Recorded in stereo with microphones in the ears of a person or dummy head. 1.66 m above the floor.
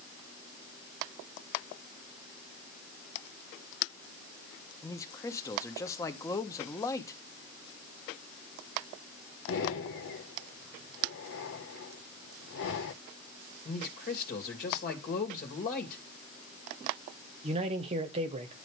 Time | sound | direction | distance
4.8 | a man speaking | 15° left (ahead or behind) | 1.3 m
9.5 | breathing | 70° left (ahead or behind) | 1.2 m
13.7 | a man speaking | 50° left (ahead or behind) | 2 m
17.4 | a man speaking | 30° right (ahead or behind) | 1.5 m